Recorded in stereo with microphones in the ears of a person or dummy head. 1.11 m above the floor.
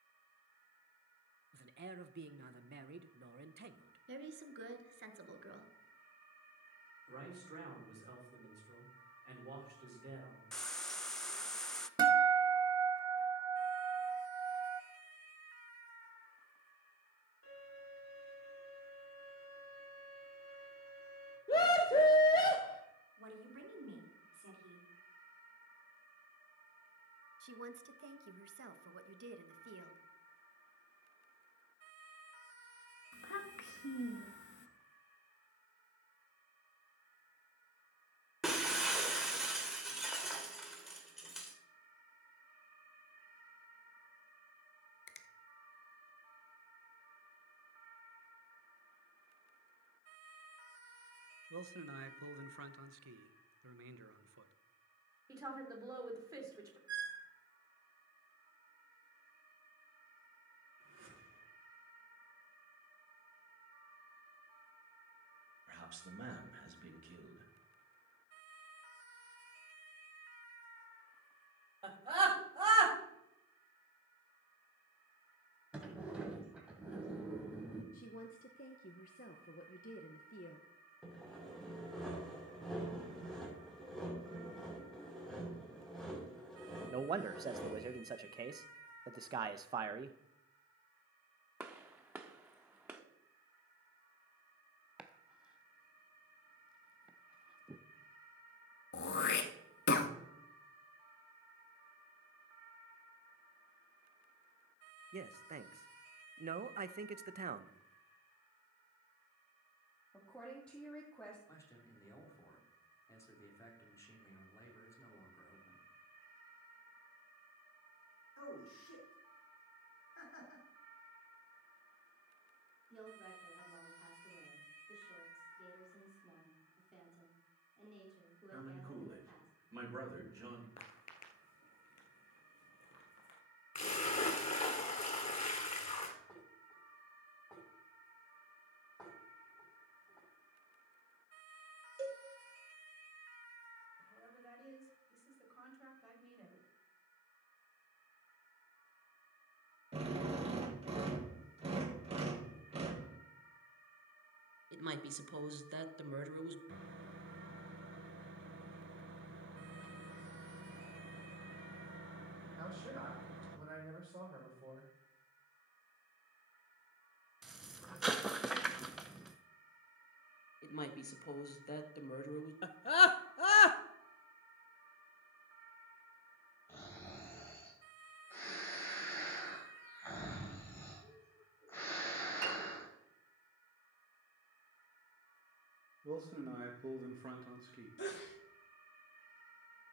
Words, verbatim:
with an air of being neither married nor entangled. Marry some good, sensible girl. Thrice drowned was Elf the minstrel, and washed as down. What are you bringing me? Said he. She wants to thank you herself for what you did in the field. Puppy. Wilson and I pulled in front on ski, the remainder on foot. He taught him the blow with the fist, which... Perhaps the man has been killed. Ah! Ah! Ah! She wants to thank you herself for what you did in the field. No wonder, says the wizard in such a case, that the sky is fiery. Yes, thanks. No, I think it's the town. According to your request... Question in the old form. Answer the effect of machinery on labor is no longer open. Holy shit! The old rector had long passed away. The shorts, gators in snow, a phantom, and nature who had Herman Coolidge, my brother, John... Whatever that is, this is the contract I've made out. It might be supposed that the murderer was... How should I, when I never saw her before? It might be supposed that the murderer was... Ah! Ah! Wilson and I pulled in front on ski.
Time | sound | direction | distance
1.5 | a man speaking | 45° right (ahead or behind) | 0.7 m
4.1 | a woman speaking | 55° right (ahead or behind) | 1.1 m
7.1 | a man speaking | 35° right (ahead or behind) | 4 m
10.5 | frying | centre (ahead or behind) | 0.6 m
12.0 | a guitar | 20° right (ahead or behind) | 0.9 m
17.4 | a violin | 70° left (ahead or behind) | 3 m
21.5 | a scream | 30° left (ahead or behind) | 1.1 m
23.2 | a woman speaking | 65° right (ahead or behind) | 2.5 m
27.4 | a woman speaking | 55° right (ahead or behind) | 0.8 m
33.1 | a child speaking | 60° left (ahead or behind) | 0.9 m
38.4 | breaking glass | centre (ahead or behind) | 2.5 m
45.1 | a finger snap | 50° left (ahead or behind) | 0.9 m
51.5 | a man speaking | 70° right (ahead or behind) | 0.6 m
55.3 | a woman speaking | 10° right (ahead or behind) | 3 m
56.9 | a squeak | 25° right (ahead or behind) | 1.2 m
60.8 | a whoosh | 65° right (ahead or behind) | 3.5 m
65.7 | a man speaking | 45° right (ahead or behind) | 1.8 m
71.8 | a scream | 20° right (ahead or behind) | 5 m
75.7 | a sliding door | 5° right (ahead or behind) | 2 m
77.9 | a woman speaking | 45° left (ahead or behind) | 0.8 m
81.0 | sawing | centre (ahead or behind) | 2 m
86.9 | a man speaking | 25° right (ahead or behind) | 0.6 m
91.6 | a gunshot | 10° right (ahead or behind) | 1.2 m
95.0 | chopping | 10° right (ahead or behind) | 0.5 m
98.9 | throat clearing | 55° left (ahead or behind) | 1.0 m
105.1 | a man speaking | 35° right (ahead or behind) | 0.6 m
110.1 | a woman speaking | 5° left (ahead or behind) | 2.5 m
111.5 | a man speaking | 15° left (ahead or behind) | 2.5 m
118.4 | a man speaking | 80° left | 3 m
122.9 | a woman speaking | centre (ahead or behind) | 4 m
128.5 | a man speaking | 15° right (ahead or behind) | 5.5 m
130.8 | footsteps | 35° left (ahead or behind) | 1.4 m
133.8 | a splash | 40° left (ahead or behind) | 1.1 m
136.3 | dishes clattering | 10° left (ahead or behind) | 4 m
142.0 | a cowbell | 15° right (ahead or behind) | 2.5 m
144.0 | a woman speaking | centre (ahead or behind) | 5 m
149.9 | a drill | 20° right (ahead or behind) | 1.4 m
154.7 | a woman speaking | 60° right (ahead or behind) | 0.8 m
156.7 | a microwave | 55° right (ahead or behind) | 0.7 m
162.6 | a man speaking | 25° right (ahead or behind) | 3.5 m
167.4 | an explosion | centre (ahead or behind) | 0.6 m
170.6 | a woman speaking | 35° left (ahead or behind) | 1.1 m
172.6 | a scream | 30° left (ahead or behind) | 0.5 m
176.7 | snoring | 10° left (ahead or behind) | 4 m
182.4 | a piano | 75° right (ahead or behind) | 3 m
186.0 | a man speaking | 25° right (ahead or behind) | 1.8 m
188.0 | a sneeze | 50° left (ahead or behind) | 1.0 m